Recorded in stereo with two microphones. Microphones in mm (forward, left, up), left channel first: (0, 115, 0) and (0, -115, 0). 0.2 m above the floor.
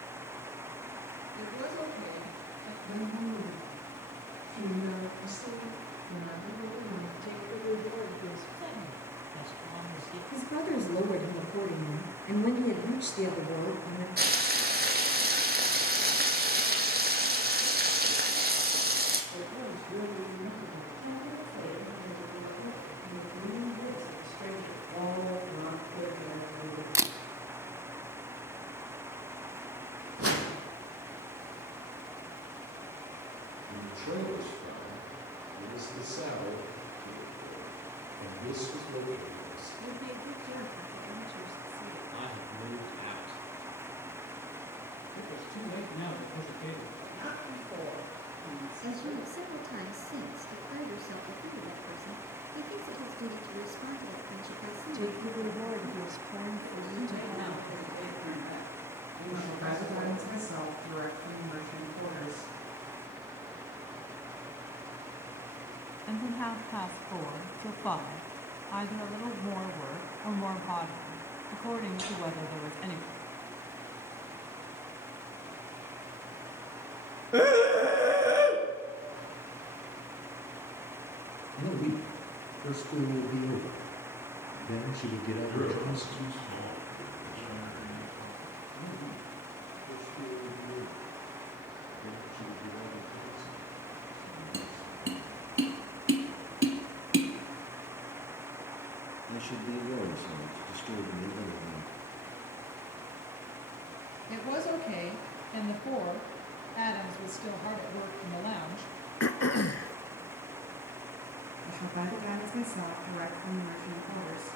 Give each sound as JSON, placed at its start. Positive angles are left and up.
{"t": 1.4, "sound": "a woman speaking", "side_deg": -70, "distance_m": 3.5}
{"t": 2.8, "sound": "a woman speaking", "side_deg": -60, "distance_m": 9.0}
{"t": 5.2, "sound": "a woman speaking", "side_deg": -70, "distance_m": 8.5}
{"t": 7.2, "sound": "a woman speaking", "side_deg": 50, "distance_m": 4.0}
{"t": 8.6, "sound": "a man speaking", "side_deg": -25, "distance_m": 1.6}
{"t": 10.3, "sound": "a woman speaking", "side_deg": 45, "distance_m": 3.0}
{"t": 14.2, "sound": "frying", "side_deg": -40, "distance_m": 1.4}
{"t": 19.3, "sound": "a woman speaking", "side_deg": -45, "distance_m": 7.5}
{"t": 21.0, "sound": "a woman speaking", "side_deg": -55, "distance_m": 8.5}
{"t": 24.9, "sound": "a woman speaking", "side_deg": -45, "distance_m": 9.5}
{"t": 26.9, "sound": "a camera shutter", "side_deg": -10, "distance_m": 0.5}
{"t": 30.2, "sound": "a whoosh", "side_deg": -70, "distance_m": 2.5}
{"t": 33.7, "sound": "a man speaking", "side_deg": -70, "distance_m": 9.5}
{"t": 39.8, "sound": "a woman speaking", "side_deg": -50, "distance_m": 1.8}
{"t": 42.1, "sound": "a man speaking", "side_deg": -25, "distance_m": 2.5}
{"t": 45.1, "sound": "a man speaking", "side_deg": 50, "distance_m": 4.0}
{"t": 47.0, "sound": "a woman speaking", "side_deg": -15, "distance_m": 4.5}
{"t": 48.8, "sound": "a woman speaking", "side_deg": -40, "distance_m": 2.0}
{"t": 54.9, "sound": "a woman speaking", "side_deg": -15, "distance_m": 1.2}
{"t": 56.6, "sound": "a man speaking", "side_deg": -75, "distance_m": 8.0}
{"t": 59.3, "sound": "a woman speaking", "side_deg": -65, "distance_m": 10.0}
{"t": 66.1, "sound": "a woman speaking", "side_deg": 5, "distance_m": 1.3}
{"t": 72.0, "sound": "tearing paper", "side_deg": -25, "distance_m": 7.5}
{"t": 77.3, "sound": "a scream", "side_deg": -10, "distance_m": 3.0}
{"t": 81.6, "sound": "a man speaking", "side_deg": 45, "distance_m": 3.5}
{"t": 85.5, "sound": "a man speaking", "side_deg": 80, "distance_m": 7.5}
{"t": 87.3, "sound": "a man speaking", "side_deg": 70, "distance_m": 4.0}
{"t": 88.8, "sound": "a man speaking", "side_deg": 65, "distance_m": 3.5}
{"t": 94.5, "sound": "tapping", "side_deg": -60, "distance_m": 1.5}
{"t": 99.3, "sound": "a man speaking", "side_deg": 30, "distance_m": 2.5}
{"t": 104.3, "sound": "a woman speaking", "side_deg": 35, "distance_m": 1.3}
{"t": 109.2, "sound": "throat clearing", "side_deg": 75, "distance_m": 0.8}
{"t": 111.7, "sound": "a woman speaking", "side_deg": -40, "distance_m": 2.0}